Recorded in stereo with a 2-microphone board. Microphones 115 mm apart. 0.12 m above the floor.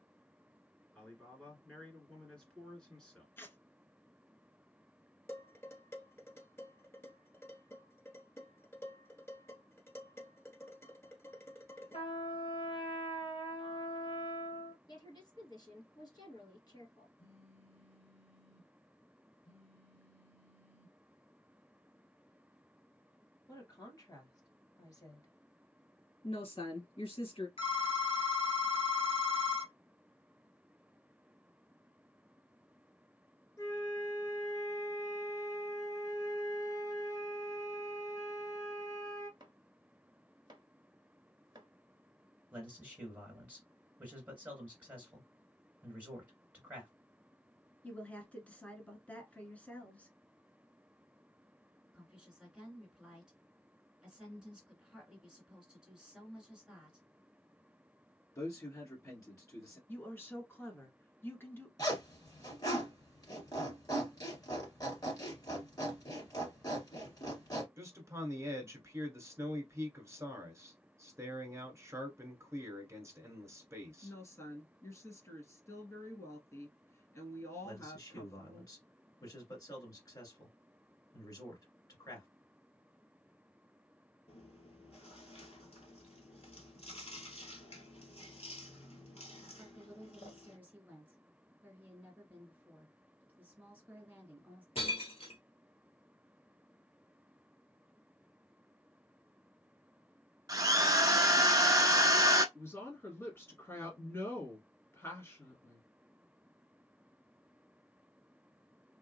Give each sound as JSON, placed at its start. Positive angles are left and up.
{"t": 0.9, "sound": "a man speaking", "side_deg": 10, "distance_m": 1.7}
{"t": 3.4, "sound": "tearing paper", "side_deg": 20, "distance_m": 0.5}
{"t": 5.3, "sound": "dishes clattering", "side_deg": 20, "distance_m": 1.3}
{"t": 11.9, "sound": "a trumpet", "side_deg": 55, "distance_m": 0.9}
{"t": 14.9, "sound": "a woman speaking", "side_deg": 40, "distance_m": 2.5}
{"t": 17.2, "sound": "a phone buzzing", "side_deg": 60, "distance_m": 2.5}
{"t": 23.5, "sound": "a woman speaking", "side_deg": 35, "distance_m": 1.9}
{"t": 26.2, "sound": "a woman speaking", "side_deg": 60, "distance_m": 2.0}
{"t": 27.6, "sound": "a phone ringing", "side_deg": 55, "distance_m": 1.7}
{"t": 33.6, "sound": "a flute", "side_deg": 30, "distance_m": 0.7}
{"t": 39.4, "sound": "chopping", "side_deg": -40, "distance_m": 0.9}
{"t": 42.5, "sound": "a man speaking", "side_deg": -15, "distance_m": 1.7}
{"t": 47.8, "sound": "a woman speaking", "side_deg": 15, "distance_m": 1.2}
{"t": 51.9, "sound": "a woman speaking", "side_deg": -5, "distance_m": 1.7}
{"t": 58.4, "sound": "a man speaking", "side_deg": 30, "distance_m": 1.7}
{"t": 59.9, "sound": "a woman speaking", "side_deg": 20, "distance_m": 1.1}
{"t": 61.8, "sound": "a zipper", "side_deg": 35, "distance_m": 2.5}
{"t": 67.8, "sound": "a man speaking", "side_deg": -25, "distance_m": 1.3}
{"t": 74.0, "sound": "a woman speaking", "side_deg": 25, "distance_m": 1.8}
{"t": 77.6, "sound": "a man speaking", "side_deg": 35, "distance_m": 2.0}
{"t": 84.3, "sound": "chewing", "side_deg": 65, "distance_m": 0.9}
{"t": 89.6, "sound": "a woman speaking", "side_deg": -15, "distance_m": 1.6}
{"t": 94.8, "sound": "breaking glass", "side_deg": 60, "distance_m": 1.4}
{"t": 100.5, "sound": "a drill", "side_deg": -35, "distance_m": 0.6}
{"t": 102.5, "sound": "a woman speaking", "side_deg": 20, "distance_m": 1.6}